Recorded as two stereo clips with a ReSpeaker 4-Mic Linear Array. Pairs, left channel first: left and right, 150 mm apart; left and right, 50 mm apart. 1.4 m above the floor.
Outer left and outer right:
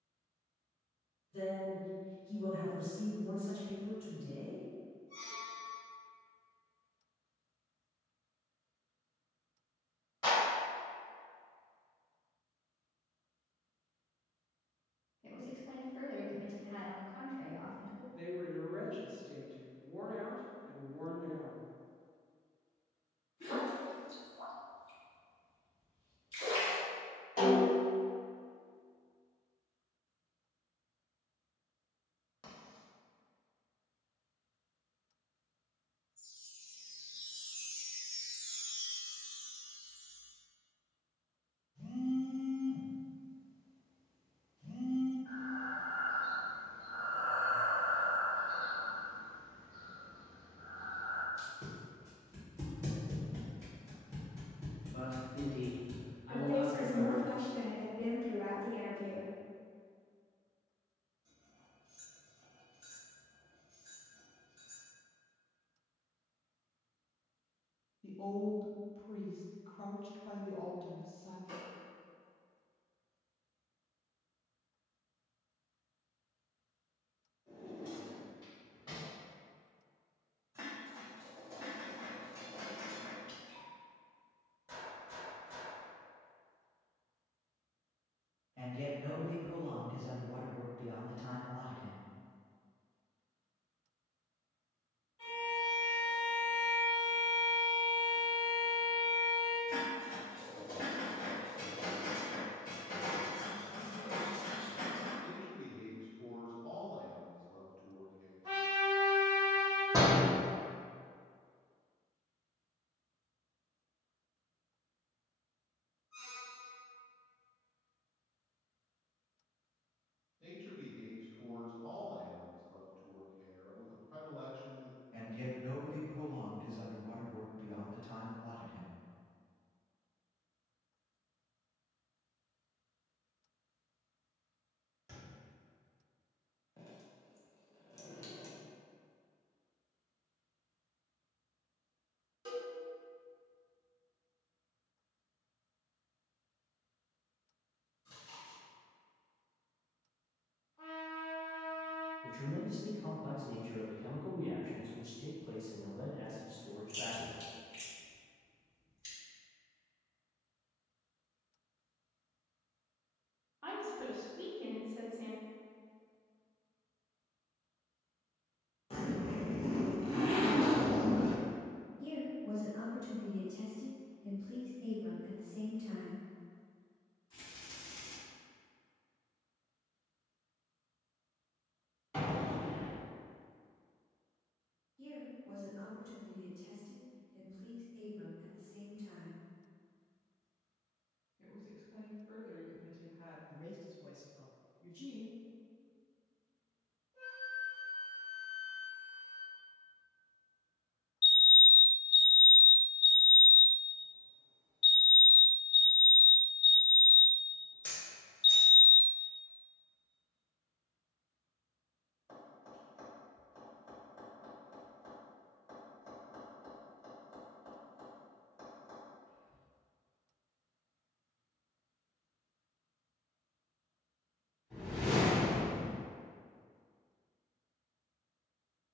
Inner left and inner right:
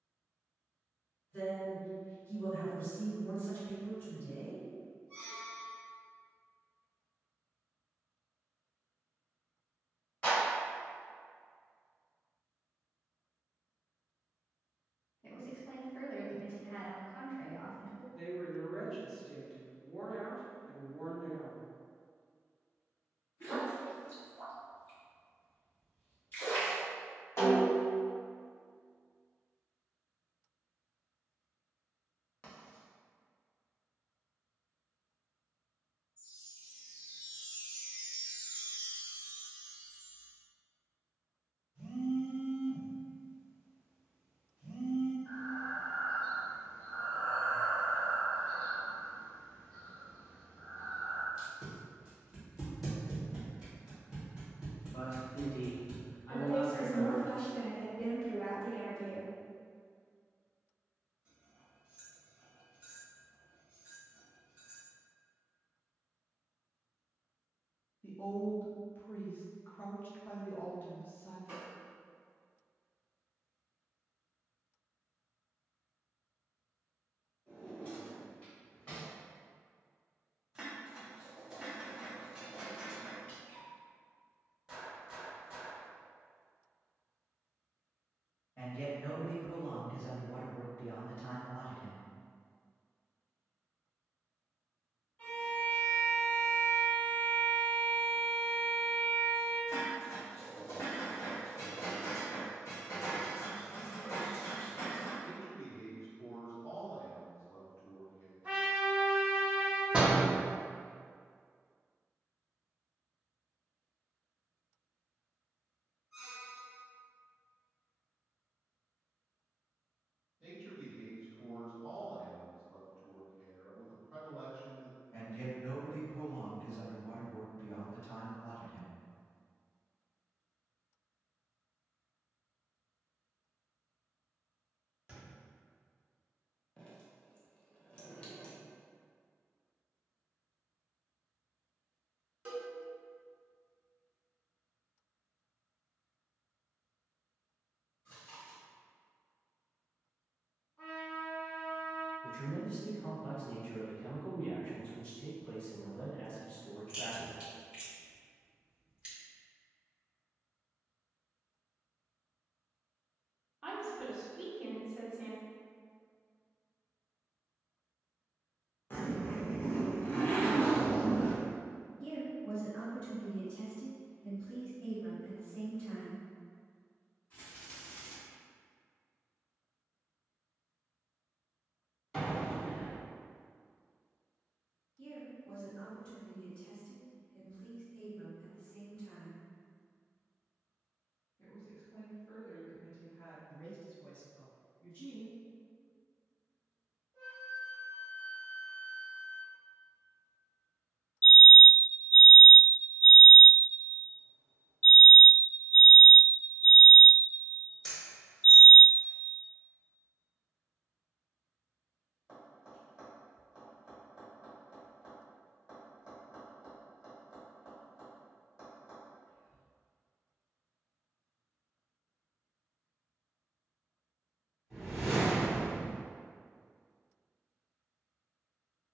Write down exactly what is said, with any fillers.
Then he will have received one such paper today? It was explained further that this pad on the contrary often told. They were in a wretched state, worn out and worn down. But Didi, I Her will face ask was more about... flushed than it had been throughout the interview. The old priest crouched by the altar, silent. And yet nobody prolonged his underwater work beyond the time allotted him. Nature behaves for all animals love to work in. Nature behaves towards all animals love to work hair with a predilection. And yet nobody prolonged his underwater work beyond the time allotted him. The tremendously complex nature of the chemical reactions which take place in the lead-acid storage facility. I just put a squeak in, said Sam. Here was an opportunity to test it and please Abram at the same time. Here was an opportunity to test it and please Abram at the same time. It was explained further that Mister had... He raised his voice and called, Eugene!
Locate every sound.
1.3 s a woman speaking: 40° left (ahead or behind), 1.2 m
5.1 s a squeak: 30° left (ahead or behind), 1.3 m
10.2 s a clap: 30° left (ahead or behind), 1.3 m
15.2 s a woman speaking: 45° left (ahead or behind), 1.2 m
18.1 s a woman speaking: 5° right (ahead or behind), 0.8 m
23.4 s a splash: 40° left (ahead or behind), 1.4 m
27.4 s a snare drum: 65° left (ahead or behind), 0.9 m
32.4 s writing: 30° left (ahead or behind), 0.7 m
36.2 s a chime: 20° left (ahead or behind), 1.5 m
41.8 s a phone buzzing: 25° right (ahead or behind), 0.8 m
45.2 s breathing: 10° left (ahead or behind), 1.3 m
51.4 s tape being pulled: 20° right (ahead or behind), 1.0 m
54.9 s a man speaking: 70° left (ahead or behind), 0.7 m
56.3 s a woman speaking: 15° left (ahead or behind), 0.6 m
61.2 s cutlery clinking: 30° right (ahead or behind), 1.2 m
68.0 s a woman speaking: 40° left (ahead or behind), 0.5 m
71.5 s a gunshot: 35° right (ahead or behind), 1.3 m
77.5 s a drawer: 30° left (ahead or behind), 1.3 m
80.5 s dishes clattering: 20° right (ahead or behind), 0.6 m
83.3 s dripping: 35° left (ahead or behind), 0.8 m
84.7 s a gunshot: 20° right (ahead or behind), 1.1 m
88.6 s a man speaking: 45° left (ahead or behind), 1.1 m
95.2 s a violin: 35° left (ahead or behind), 1.3 m
99.7 s dishes clattering: 70° left (ahead or behind), 0.9 m
105.2 s a man speaking: 60° left (ahead or behind), 0.8 m
108.4 s a trumpet: 30° right (ahead or behind), 1.3 m
109.9 s a door slam: 25° right (ahead or behind), 0.6 m
116.1 s a squeak: 5° right (ahead or behind), 0.8 m
120.4 s a man speaking: 10° right (ahead or behind), 1.0 m
125.1 s a man speaking: 70° left (ahead or behind), 1.0 m
135.1 s a thud: 20° right (ahead or behind), 1.1 m
136.8 s dripping: 20° left (ahead or behind), 0.5 m
142.4 s a cowbell: 30° right (ahead or behind), 0.7 m
148.1 s chewing: 30° left (ahead or behind), 1.4 m
150.8 s a trumpet: 30° left (ahead or behind), 1.5 m
152.2 s a man speaking: 25° left (ahead or behind), 1.2 m
156.9 s a crack: 25° right (ahead or behind), 1.4 m
163.6 s a woman speaking: 15° right (ahead or behind), 0.9 m
168.9 s a zipper: 40° left (ahead or behind), 0.6 m
172.0 s a woman speaking: 35° left (ahead or behind), 1.3 m
177.3 s a rattle: 30° left (ahead or behind), 1.0 m
182.1 s an explosion: 10° left (ahead or behind), 1.5 m
185.0 s a woman speaking: 20° left (ahead or behind), 1.2 m
191.4 s a woman speaking: 75° left (ahead or behind), 0.7 m
193.5 s a man speaking: 35° left (ahead or behind), 1.4 m
197.1 s a flute: 25° right (ahead or behind), 1.2 m
201.2 s a fire alarm: 35° left (ahead or behind), 1.6 m
207.8 s a camera shutter: 10° left (ahead or behind), 0.8 m
212.3 s tapping: 20° right (ahead or behind), 1.1 m
219.3 s whispering: 55° left (ahead or behind), 1.0 m
224.7 s a whoosh: centre (ahead or behind), 1.4 m